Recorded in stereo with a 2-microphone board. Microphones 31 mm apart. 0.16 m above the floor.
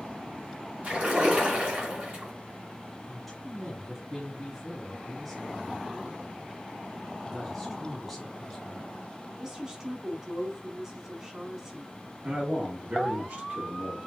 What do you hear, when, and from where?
0.8 s a splash: 45° right (ahead or behind), 2 m
3.1 s a man speaking: centre (ahead or behind), 1.0 m
9.4 s a woman speaking: 20° right (ahead or behind), 1.1 m
12.2 s a man speaking: 65° right (ahead or behind), 2.5 m